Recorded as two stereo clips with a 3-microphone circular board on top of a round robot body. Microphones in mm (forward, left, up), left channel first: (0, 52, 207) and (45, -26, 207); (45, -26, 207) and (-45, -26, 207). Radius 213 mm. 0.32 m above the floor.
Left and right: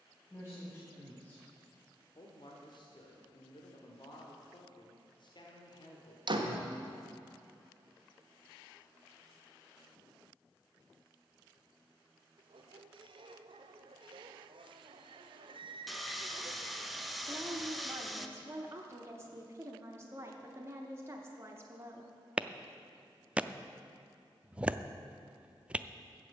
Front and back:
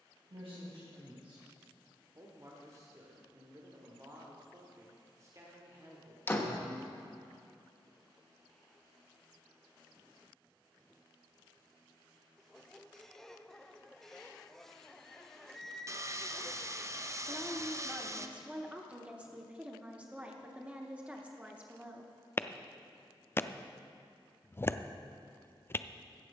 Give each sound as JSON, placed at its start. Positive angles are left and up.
{"t": 0.3, "sound": "a woman speaking", "azimuth_deg": 180, "distance_m": 3.5}
{"t": 2.1, "sound": "a man speaking", "azimuth_deg": 130, "distance_m": 1.6}
{"t": 6.3, "sound": "a door slam", "azimuth_deg": -60, "distance_m": 1.4}
{"t": 12.4, "sound": "a squeak", "azimuth_deg": -85, "distance_m": 0.5}
{"t": 15.9, "sound": "sawing", "azimuth_deg": -150, "distance_m": 0.9}
{"t": 17.3, "sound": "a woman speaking", "azimuth_deg": -110, "distance_m": 1.2}
{"t": 22.4, "sound": "a clap", "azimuth_deg": 0, "distance_m": 0.6}